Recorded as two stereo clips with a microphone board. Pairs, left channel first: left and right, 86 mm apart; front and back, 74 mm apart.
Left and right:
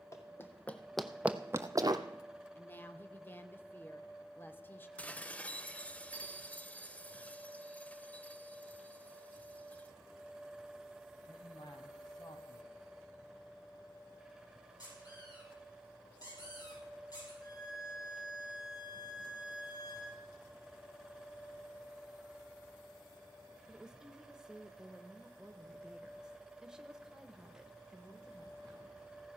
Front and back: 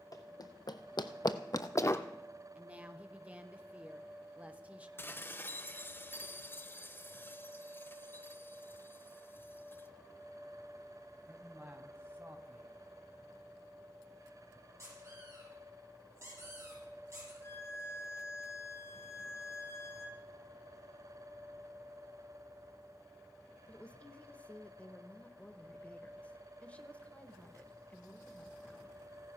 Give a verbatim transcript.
And now he began to fear lest he should. It was easy to see that they were not ordinary beggars, and she was kind-hearted and willing to help them.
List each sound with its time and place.
0.1 s running footsteps: 35° left, 1.3 m; by 2.0 s 55° right, 1.0 m
2.5 s a woman speaking: 130° left, 0.9 m
5.0 s dishes clattering: 25° left, 0.7 m
11.3 s a man speaking: 120° left, 2 m
14.8 s a squeak: 130° left, 5 m
17.4 s a violin: 50° left, 2.5 m
23.7 s a woman speaking: 25° right, 0.8 m